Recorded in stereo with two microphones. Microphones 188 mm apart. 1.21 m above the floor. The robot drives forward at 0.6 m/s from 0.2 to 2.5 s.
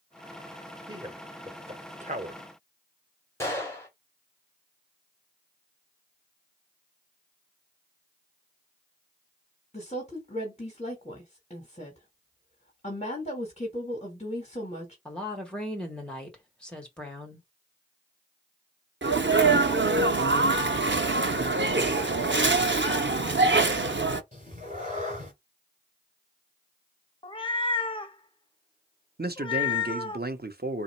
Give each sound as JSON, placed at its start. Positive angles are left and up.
{"t": 0.9, "sound": "a man speaking", "side_deg": -25, "distance_m": 1.5}
{"t": 3.4, "sound": "a gunshot", "side_deg": 15, "distance_m": 1.8}
{"t": 9.7, "sound": "a woman speaking", "side_deg": 35, "distance_m": 1.6}
{"t": 15.1, "sound": "a woman speaking", "side_deg": 5, "distance_m": 1.6}
{"t": 19.0, "sound": "a sneeze", "side_deg": -75, "distance_m": 0.6}
{"t": 24.3, "sound": "a cat meowing", "side_deg": -40, "distance_m": 1.5}
{"t": 27.2, "sound": "a cat meowing", "side_deg": 25, "distance_m": 0.5}
{"t": 29.2, "sound": "a man speaking", "side_deg": -55, "distance_m": 0.7}